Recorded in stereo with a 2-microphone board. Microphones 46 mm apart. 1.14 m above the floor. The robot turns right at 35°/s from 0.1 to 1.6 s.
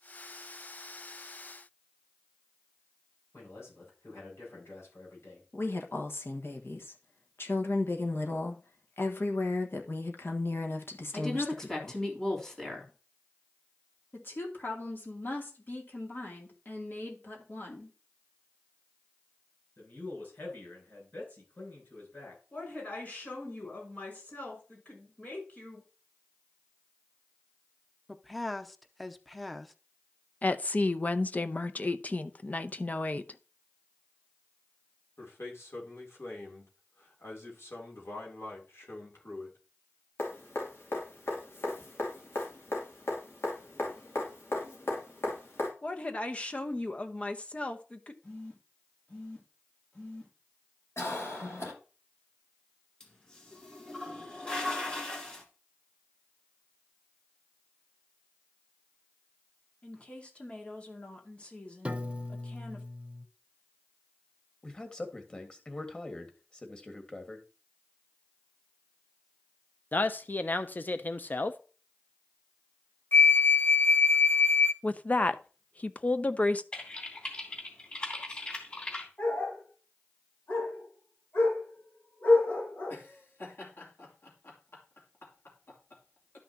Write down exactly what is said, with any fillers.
Queen Elizabeth, who had a different dress for every day. We had all seen babies, children big and little, everywhere that we had come near enough to distinguish. I did not expect people. to meet wolves there. The two problems must be combined and made but one. The mule was heavier and had Betsy clinging to his back. What had I shown you of myself that could make you... The past has passed. At sea, Wednesday, March eighteenth, nineteen oh eight. Her face suddenly flamed, as if some divine light shone through it. What had I shown you of myself that could... In case tomatoes are not in season, a can of... We've had supper, thanks, and we're tired, said Mister Hoopdriver. Thus he announces it himself. With that, he pulled the brace...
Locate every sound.
3.3 s a man speaking: 75° left (ahead or behind), 5.5 m
5.5 s a woman speaking: 55° left (ahead or behind), 1.3 m
11.1 s a woman speaking: 10° left (ahead or behind), 3 m
14.1 s a woman speaking: 45° left (ahead or behind), 3 m
19.8 s a man speaking: 40° left (ahead or behind), 7.5 m
22.5 s a woman speaking: 35° left (ahead or behind), 6 m
28.1 s a woman speaking: 5° left (ahead or behind), 0.6 m
30.4 s a woman speaking: 35° left (ahead or behind), 0.6 m
35.2 s a man speaking: 75° left (ahead or behind), 3 m
40.2 s dripping: 65° left (ahead or behind), 2.5 m
45.8 s a woman speaking: 25° left (ahead or behind), 1.0 m
48.2 s a phone buzzing: 30° left (ahead or behind), 3 m
51.0 s a cough: 80° left, 6.5 m
53.0 s a toilet flushing: 15° left (ahead or behind), 2 m
59.8 s a woman speaking: 25° left (ahead or behind), 2.0 m
61.9 s a piano: 25° right (ahead or behind), 0.7 m
64.6 s a man speaking: 25° left (ahead or behind), 1.7 m
69.9 s a man speaking: 45° left (ahead or behind), 0.6 m
73.1 s a flute: 50° left (ahead or behind), 0.6 m
74.8 s a woman speaking: 30° left (ahead or behind), 0.6 m
76.7 s typing on a keyboard: 30° left (ahead or behind), 3 m
79.2 s a dog barking: 45° left (ahead or behind), 4.5 m
82.9 s laughter: 65° left (ahead or behind), 2.5 m